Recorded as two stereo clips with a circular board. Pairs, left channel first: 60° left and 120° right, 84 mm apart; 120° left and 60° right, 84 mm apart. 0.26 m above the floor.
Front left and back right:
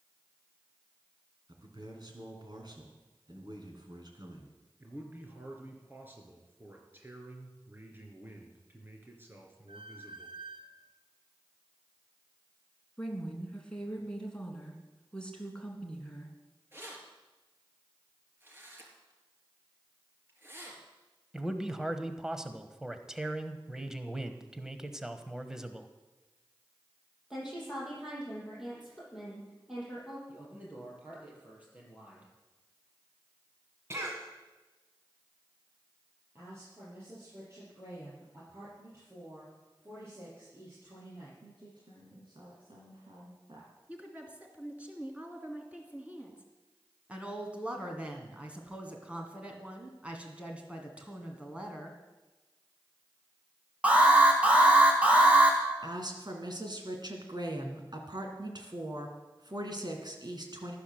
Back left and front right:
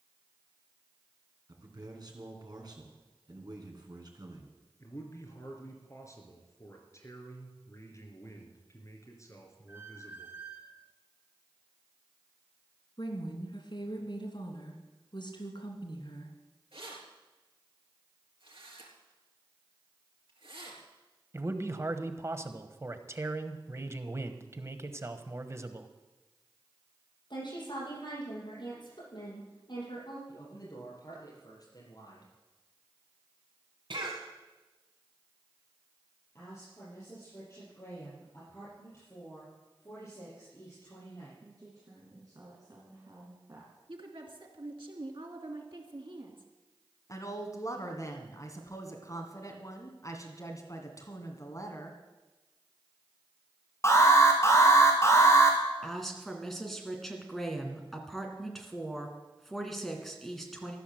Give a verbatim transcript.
I prepared a small parcel and waited for his coming. It would be hardly possible for a tearing, raging wind to make itself more visible. Ringwin, her favorite maid of honor, was to accompany her. It would be hardly possible for a tearing, raging wind to make itself more visible. Then she saw behind him her aunt's footman and her own. He opened the door partly at first, then wide. Ask for Missus Richard Graham, apartment four, forty-six East twenty-ninth. Three turns, all that stuff held back. You could rub soot from the chimney all over my face and hands. An old lover, then. I suppose a confident one. I should judge by the tone of the letter. Ask for Missus Richard Graham, apartment four, forty-six East twenty.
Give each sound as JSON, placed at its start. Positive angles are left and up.
{"t": 1.5, "sound": "a man speaking", "azimuth_deg": -90, "distance_m": 3.5}
{"t": 4.8, "sound": "a man speaking", "azimuth_deg": 175, "distance_m": 3.0}
{"t": 9.7, "sound": "a squeak", "azimuth_deg": -125, "distance_m": 1.8}
{"t": 13.0, "sound": "a woman speaking", "azimuth_deg": 140, "distance_m": 3.0}
{"t": 16.7, "sound": "keys jangling", "azimuth_deg": -55, "distance_m": 3.5}
{"t": 21.3, "sound": "a man speaking", "azimuth_deg": -40, "distance_m": 1.2}
{"t": 27.3, "sound": "a woman speaking", "azimuth_deg": 155, "distance_m": 8.0}
{"t": 30.3, "sound": "a man speaking", "azimuth_deg": 165, "distance_m": 6.0}
{"t": 33.9, "sound": "a cough", "azimuth_deg": -65, "distance_m": 1.9}
{"t": 36.4, "sound": "a woman speaking", "azimuth_deg": 180, "distance_m": 6.5}
{"t": 41.4, "sound": "a woman speaking", "azimuth_deg": -105, "distance_m": 3.5}
{"t": 43.9, "sound": "a woman speaking", "azimuth_deg": -45, "distance_m": 3.0}
{"t": 47.1, "sound": "a woman speaking", "azimuth_deg": 165, "distance_m": 2.5}
{"t": 53.8, "sound": "an alarm", "azimuth_deg": 170, "distance_m": 3.0}
{"t": 55.8, "sound": "a woman speaking", "azimuth_deg": -150, "distance_m": 2.5}